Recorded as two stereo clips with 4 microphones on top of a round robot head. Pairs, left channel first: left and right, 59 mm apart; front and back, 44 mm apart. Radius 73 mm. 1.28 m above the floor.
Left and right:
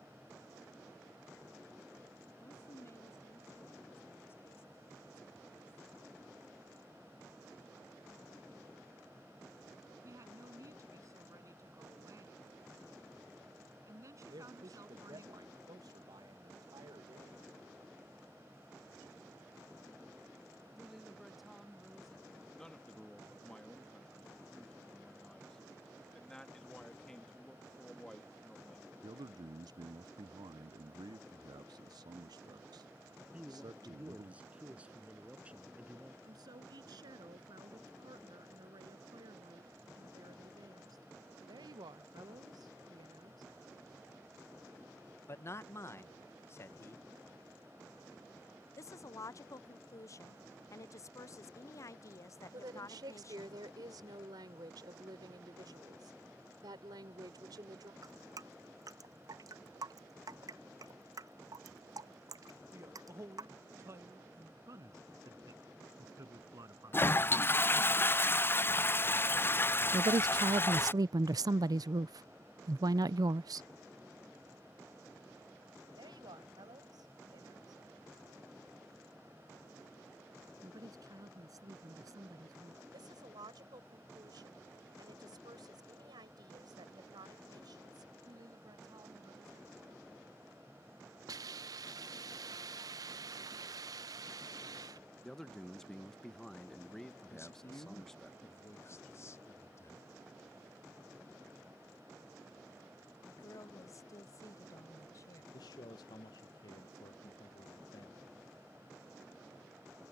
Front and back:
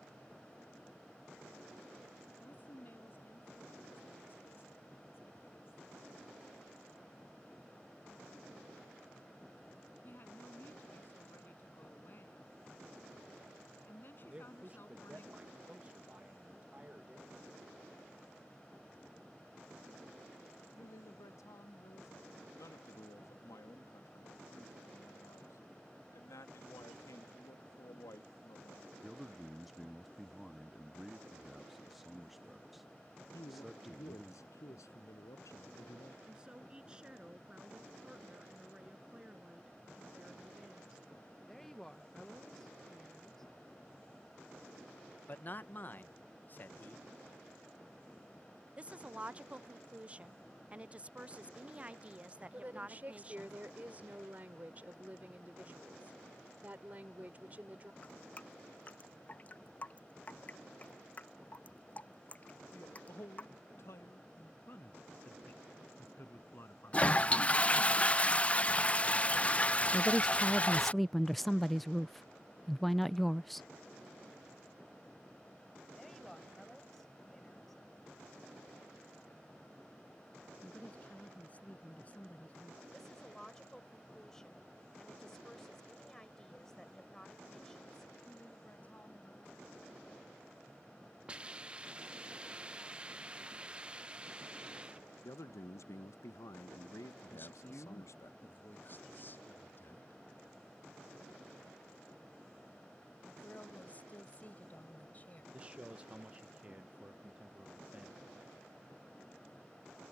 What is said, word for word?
Found herself running. Louis Le Breton rose up. None of the rule of my own country. And that is why I came to look for a wife. The other dreams being left behind and grieved perhaps in some respects. He was set to live secures from interruption. And so each shadow found its partner in a ray of firelight. There they danced. There you are, fellows. But not mine, said he. This is a logical conclusion, and it disperses any ideas that but hypnotic in Shakespeare patient... there is no language of living individuals. That language which in the drama... Old, tired, and funny, because of blood upon Nobody's child can sleep under somebody's roof, and why not yours? The other dunes being left behind and grieved perhaps in some respect. The girl was still seated on the chair. This shows how much he cared for a contemporary family.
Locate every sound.
2.4 s a woman speaking: 45° left; by 5.8 s 35° left
10.0 s a woman speaking: 55° right
14.3 s a man speaking: 115° right
20.8 s a woman speaking: 5° right
22.6 s a man speaking: 10° left
29.0 s a man speaking: 95° right
33.3 s a man speaking: 20° right
36.2 s a woman speaking: 105° right
41.5 s a woman speaking: 85° right
45.3 s a man speaking: 45° left
48.8 s a woman speaking: 120° left
52.5 s a woman speaking: 115° right
58.0 s dripping: 65° right
62.7 s a man speaking: 45° right
64.7 s a man speaking: 55° right
66.9 s a toilet flushing: 50° left
69.9 s a woman speaking: 90° right
76.0 s a woman speaking: 85° right
80.6 s a woman speaking: 65° right
82.9 s a woman speaking: 85° right
88.2 s a woman speaking: 65° right
91.3 s a hiss: 110° right
95.2 s a man speaking: 5° left
97.3 s a man speaking: 45° left
103.3 s a woman speaking: 55° left
105.5 s a man speaking: 115° left